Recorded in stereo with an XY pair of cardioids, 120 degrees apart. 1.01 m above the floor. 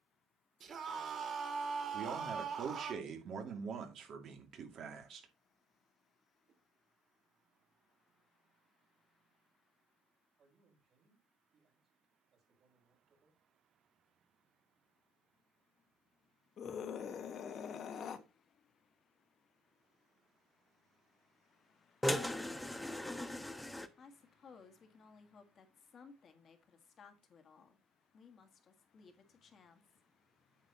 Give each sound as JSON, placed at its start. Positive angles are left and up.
{"t": 0.6, "sound": "a scream", "azimuth_deg": -40, "distance_m": 2.5}
{"t": 1.9, "sound": "a man speaking", "azimuth_deg": -50, "distance_m": 2.0}
{"t": 6.5, "sound": "a whoosh", "azimuth_deg": -50, "distance_m": 4.5}
{"t": 10.4, "sound": "a man speaking", "azimuth_deg": -45, "distance_m": 4.5}
{"t": 16.6, "sound": "a scream", "azimuth_deg": 55, "distance_m": 1.3}
{"t": 22.0, "sound": "a drill", "azimuth_deg": 15, "distance_m": 0.8}
{"t": 24.0, "sound": "a woman speaking", "azimuth_deg": 45, "distance_m": 1.6}